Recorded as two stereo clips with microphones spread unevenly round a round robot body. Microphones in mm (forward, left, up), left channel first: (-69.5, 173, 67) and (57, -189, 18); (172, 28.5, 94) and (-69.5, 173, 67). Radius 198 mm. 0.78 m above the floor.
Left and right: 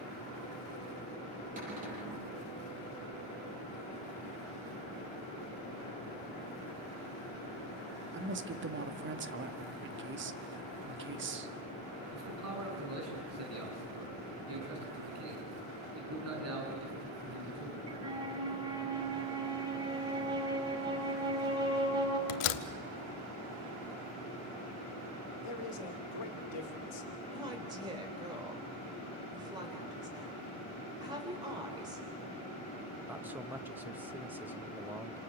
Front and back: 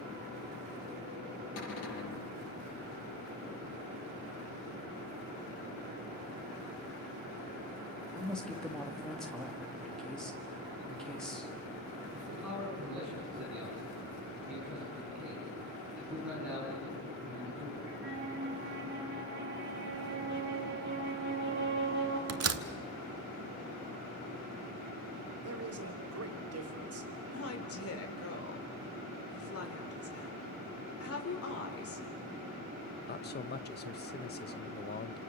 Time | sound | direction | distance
1.6 | a cupboard door | straight ahead | 7 m
8.1 | a woman speaking | 120° right | 1.7 m
12.1 | a man speaking | 125° right | 8.5 m
17.9 | a flute | 150° right | 2.5 m
22.3 | a door slam | 115° left | 1.4 m
25.4 | a man speaking | 125° left | 3 m
27.3 | a woman speaking | 5° left | 3.5 m
33.1 | a man speaking | 5° right | 0.8 m